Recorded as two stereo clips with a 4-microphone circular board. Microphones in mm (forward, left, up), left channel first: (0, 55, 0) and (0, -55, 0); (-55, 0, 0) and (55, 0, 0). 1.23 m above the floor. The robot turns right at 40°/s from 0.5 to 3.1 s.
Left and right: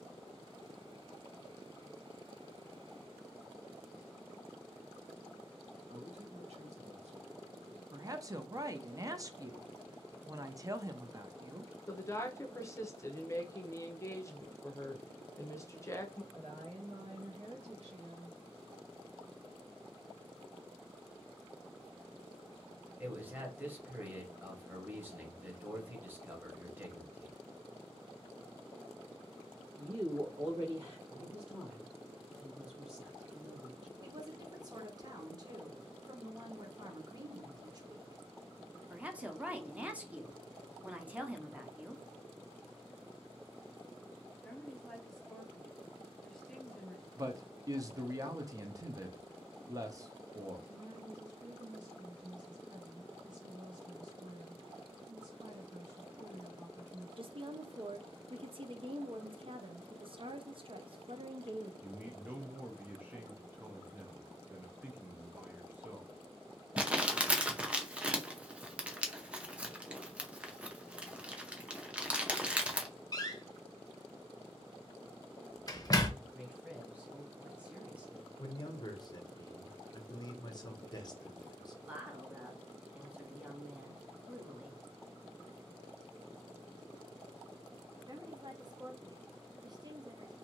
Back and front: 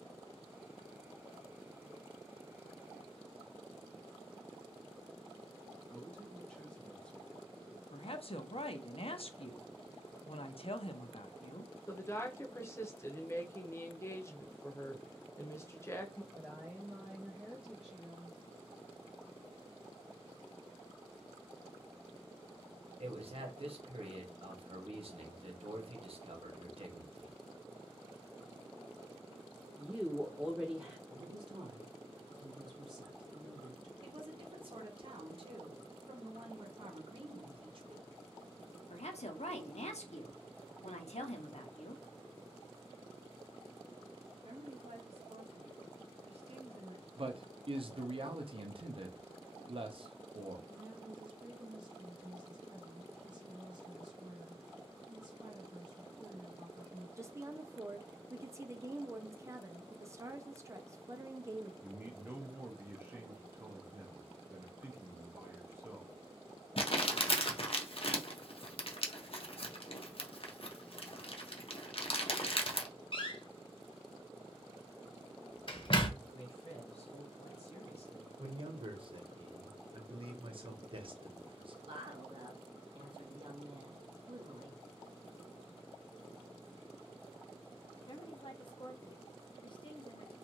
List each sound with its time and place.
5.9 s a man speaking: 95° right, 1.1 m
7.9 s a woman speaking: 150° right, 0.5 m
11.9 s a woman speaking: 130° left, 0.6 m
16.3 s a woman speaking: 85° right, 0.9 m
23.0 s a man speaking: 20° right, 1.0 m
29.8 s a woman speaking: 85° right, 1.0 m
31.1 s a man speaking: 15° right, 0.7 m
34.0 s a woman speaking: 35° right, 1.0 m
38.9 s a woman speaking: 170° right, 0.7 m
44.4 s a woman speaking: 5° left, 1.0 m
47.2 s a man speaking: 35° right, 0.6 m
50.7 s a woman speaking: 45° right, 1.7 m
57.2 s a woman speaking: 60° right, 0.5 m
61.8 s a man speaking: 35° right, 0.5 m
66.8 s crumpling: 170° right, 0.5 m
73.1 s a door slam: 145° left, 0.6 m
76.2 s a woman speaking: 170° right, 1.2 m
78.4 s a man speaking: 40° left, 0.8 m
81.9 s a woman speaking: 15° right, 0.6 m
88.1 s a woman speaking: 140° right, 0.7 m